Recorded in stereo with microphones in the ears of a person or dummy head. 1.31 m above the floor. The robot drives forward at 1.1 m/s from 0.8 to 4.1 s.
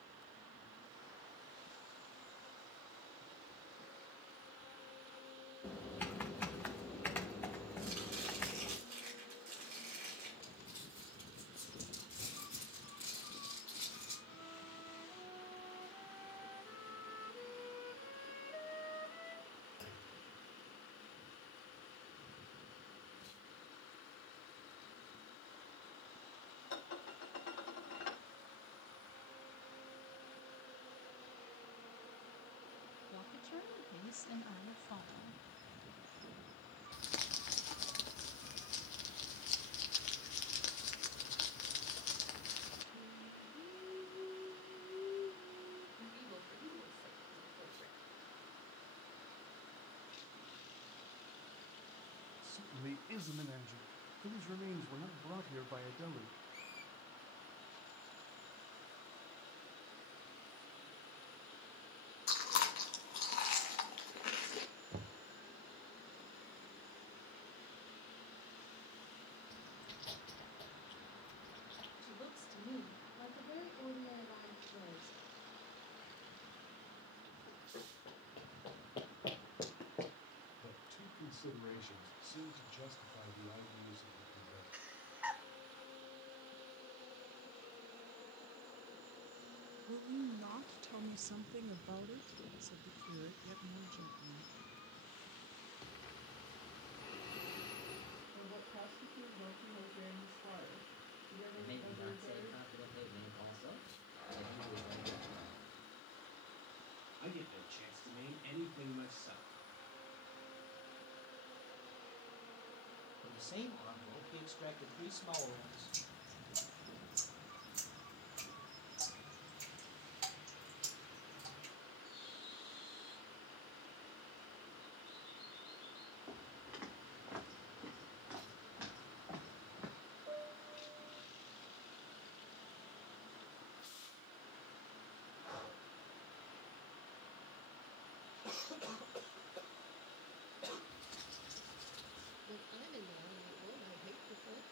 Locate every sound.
5.6 s typing on a keyboard: 5° left (ahead or behind), 0.9 m
7.8 s chopping: 40° right (ahead or behind), 2.5 m
10.4 s crumpling: 15° left (ahead or behind), 4.5 m
14.2 s a flute: 5° right (ahead or behind), 8.5 m
19.8 s a clunk: 50° left (ahead or behind), 1.4 m
26.7 s dishes clattering: 75° left (ahead or behind), 2 m
33.1 s a woman speaking: 70° left (ahead or behind), 0.9 m
36.9 s crumpling: 45° left (ahead or behind), 1.0 m
42.9 s singing: 15° right (ahead or behind), 3 m
46.0 s a woman speaking: 30° right (ahead or behind), 6 m
52.4 s a man speaking: 15° right (ahead or behind), 1.1 m
56.5 s a squeak: 20° left (ahead or behind), 3 m
62.3 s chewing: 35° left (ahead or behind), 0.9 m
64.9 s knocking: 45° right (ahead or behind), 0.5 m
69.5 s chewing: 20° left (ahead or behind), 3 m
72.0 s a woman speaking: 20° left (ahead or behind), 3.5 m
77.5 s running footsteps: 30° left (ahead or behind), 3 m; by 80.1 s centre (ahead or behind), 1.6 m
80.6 s a man speaking: 20° left (ahead or behind), 4 m
84.7 s breathing: 5° right (ahead or behind), 0.5 m
89.9 s a woman speaking: 75° right (ahead or behind), 0.6 m
95.8 s breathing: 25° left (ahead or behind), 1.5 m
98.3 s a woman speaking: 35° right (ahead or behind), 2 m
101.6 s a man speaking: 90° left, 2.5 m
104.2 s knocking: 10° right (ahead or behind), 6 m
107.2 s a man speaking: 40° right (ahead or behind), 2 m
113.2 s a man speaking: 30° left (ahead or behind), 2 m
115.3 s dripping: 40° right (ahead or behind), 2.5 m
122.0 s a bird: 20° left (ahead or behind), 4 m
126.3 s footsteps: 15° right (ahead or behind), 5 m
130.3 s a piano: 25° right (ahead or behind), 1.8 m
135.4 s breathing: 5° right (ahead or behind), 4.5 m
138.4 s a cough: 5° right (ahead or behind), 3 m
140.9 s crumpling: 5° left (ahead or behind), 7 m
142.5 s a woman speaking: 50° right (ahead or behind), 1.0 m